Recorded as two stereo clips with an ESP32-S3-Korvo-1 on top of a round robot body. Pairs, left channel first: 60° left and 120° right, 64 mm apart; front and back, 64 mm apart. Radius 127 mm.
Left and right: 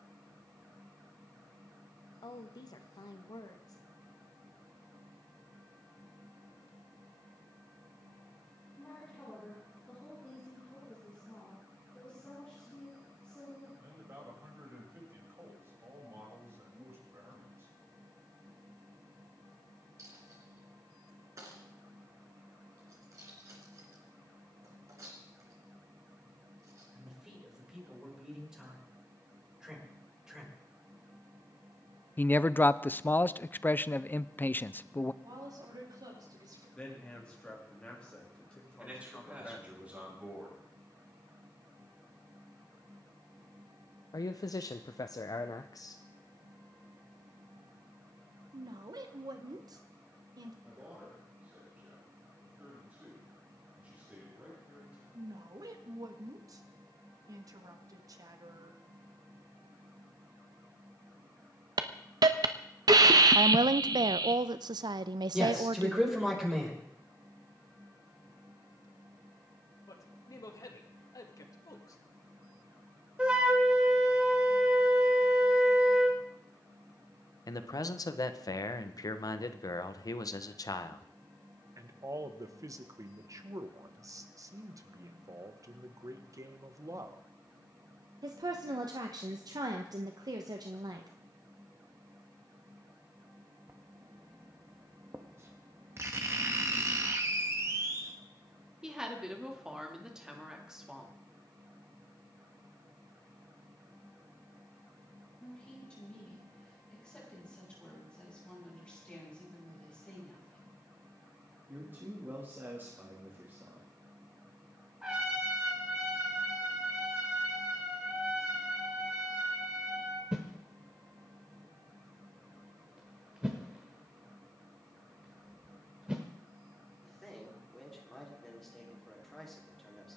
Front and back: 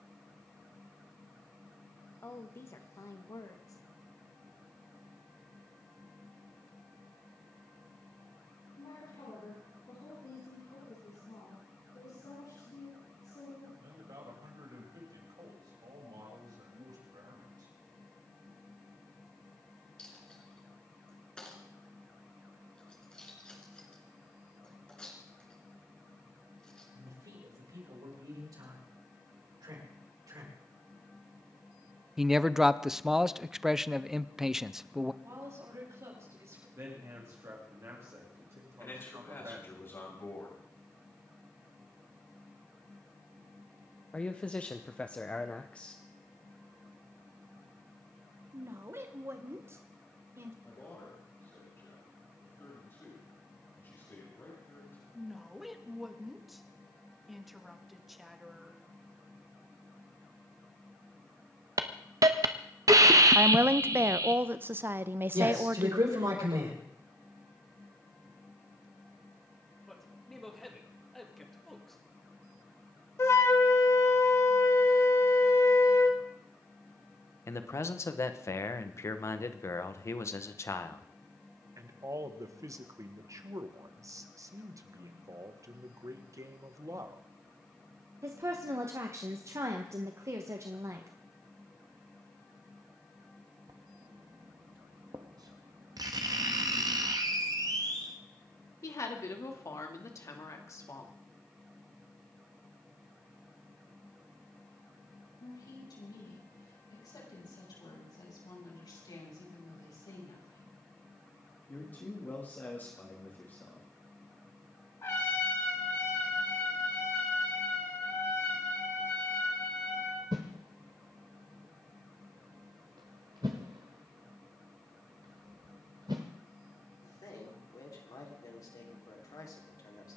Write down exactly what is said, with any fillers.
Oh, these are fine words. Mark, however, the whole thing seemed hopelessly small. There was so much to do, so little. And about a hundred and fifty colts, all models and most variants. And the feet of the people were beating time. Tramp, tramp. He never dropped the smallest expression of impatience. But Wallace ordered cloaks to be spread. Then Hans strapped a knapsack to Tick-Tock's An extra passenger was on board. Are you a physician, Professor Aronnax? No, it wouldn't. And my daughter, said Jem, appeared in the suit, and she stayed right here in the suit. No, it wouldn't, interrupted Chatterer. I am willing to bear all that society may say yes, or do. Yes, to recruit for my command. But, name of heaven, I've kept books. In the presence of that fair and pure-minded girl, he was as a child. And all of the physically mature ones seemed to be involved in the great game of love. His personal attractions triumphed in the clear, searching light. He had a bit of a farm in the Tamarack Swamp. When it came to me, except in such words as one understands even though they say nothing. You're too well satisfied with yourself. The thing, which might have been mistaken for a tricycle, turned out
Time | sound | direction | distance
2.2 | a woman speaking | 60° left | 1.2 m
8.8 | a woman speaking | 15° right | 9 m
13.8 | a man speaking | 170° right | 7 m
20.0 | a dropped coin | 75° right | 3 m
26.9 | a man speaking | 160° left | 6 m
32.2 | a man speaking | 100° left | 0.7 m
35.2 | a woman speaking | 135° right | 9 m
36.8 | a man speaking | 135° left | 3 m
38.8 | a man speaking | 50° right | 6 m
44.1 | a man speaking | 70° left | 0.8 m
48.5 | a woman speaking | 130° right | 1.2 m
50.6 | a man speaking | 55° right | 6.5 m
55.1 | a woman speaking | 90° right | 1.7 m
61.8 | a hiss | 145° right | 1.0 m
63.4 | a woman speaking | 120° right | 0.6 m
65.3 | a man speaking | 155° left | 6 m
69.9 | a man speaking | 90° left | 2.5 m
73.2 | a flute | 45° right | 0.7 m
77.5 | a man speaking | 45° left | 1.3 m
81.8 | a man speaking | 150° right | 1.8 m
88.2 | a woman speaking | 135° right | 1.2 m
93.7 | writing | 165° right | 0.6 m
98.8 | a woman speaking | 40° right | 2.5 m
105.4 | a woman speaking | 15° right | 6.5 m
111.7 | a man speaking | 60° right | 2.5 m
115.0 | a trumpet | 45° right | 5 m
120.3 | a whoosh | 165° left | 0.9 m
127.0 | a man speaking | 25° right | 4 m